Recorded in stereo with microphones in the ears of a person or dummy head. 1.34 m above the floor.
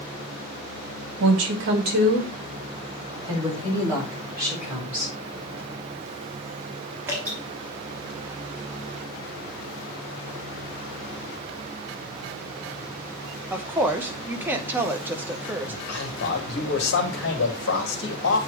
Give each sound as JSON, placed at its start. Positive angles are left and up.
{"t": 1.2, "sound": "a woman speaking", "side_deg": -80, "distance_m": 1.3}
{"t": 7.1, "sound": "dripping", "side_deg": -10, "distance_m": 2.5}
{"t": 13.5, "sound": "a woman speaking", "side_deg": -10, "distance_m": 0.7}
{"t": 15.7, "sound": "a man speaking", "side_deg": 75, "distance_m": 2.0}